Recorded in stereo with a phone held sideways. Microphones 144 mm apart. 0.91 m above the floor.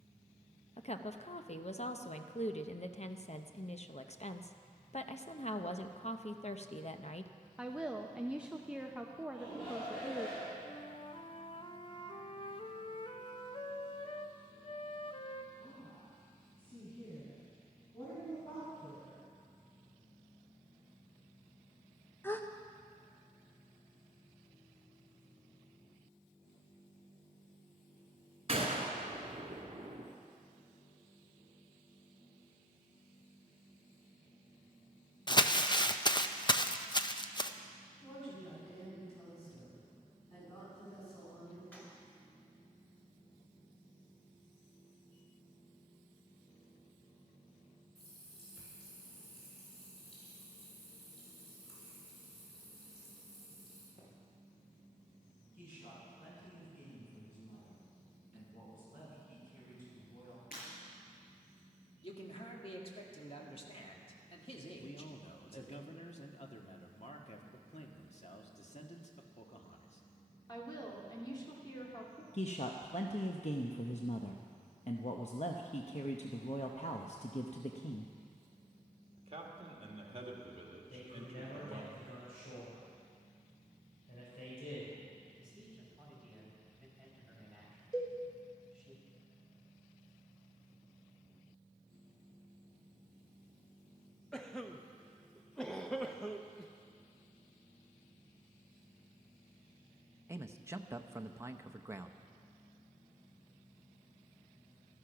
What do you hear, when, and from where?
0.8 s a woman speaking: 50° left (ahead or behind), 0.7 m
7.6 s a woman speaking: 10° right (ahead or behind), 0.7 m
9.3 s a shout: 40° left (ahead or behind), 5.5 m
10.6 s a flute: 35° left (ahead or behind), 0.8 m
15.5 s a woman speaking: 35° left (ahead or behind), 6.5 m
22.2 s a gasp: 15° left (ahead or behind), 0.8 m
28.5 s a gunshot: 40° right (ahead or behind), 2.0 m
35.3 s crumpling: 30° left (ahead or behind), 0.6 m
38.0 s a woman speaking: 40° left (ahead or behind), 7.5 m
41.7 s a gunshot: 15° left (ahead or behind), 2.5 m
48.0 s a running tap: 40° left (ahead or behind), 6.5 m
54.0 s footsteps: 70° left (ahead or behind), 6 m
55.5 s a man speaking: 65° left (ahead or behind), 7.5 m
60.5 s breaking glass: 80° left, 6 m
62.0 s a man speaking: 40° left (ahead or behind), 1.9 m
64.8 s a man speaking: 50° left (ahead or behind), 1.4 m
70.5 s a woman speaking: 30° left (ahead or behind), 2.5 m
72.3 s a man speaking: 50° left (ahead or behind), 0.7 m
79.2 s a man speaking: 45° right (ahead or behind), 2 m
80.9 s a man speaking: 75° left (ahead or behind), 4.5 m
85.3 s a man speaking: 5° right (ahead or behind), 5 m
87.9 s a cowbell: 30° left (ahead or behind), 3 m
94.3 s a cough: 5° left (ahead or behind), 0.6 m
100.3 s a man speaking: 20° right (ahead or behind), 0.6 m